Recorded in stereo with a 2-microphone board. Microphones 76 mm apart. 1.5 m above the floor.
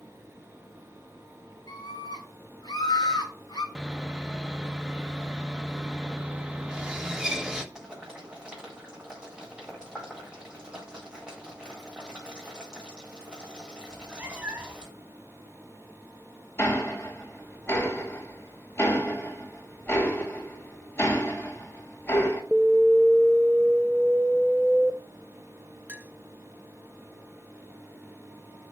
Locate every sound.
1.7 s a scream: 65° left (ahead or behind), 3 m
3.8 s sawing: 10° right (ahead or behind), 0.9 m
7.8 s boiling: 10° right (ahead or behind), 4 m
13.9 s a cat meowing: 20° right (ahead or behind), 1.3 m
16.6 s ticking: 35° left (ahead or behind), 2 m
22.5 s an alarm: 5° right (ahead or behind), 0.5 m
25.9 s a clink: 25° right (ahead or behind), 0.8 m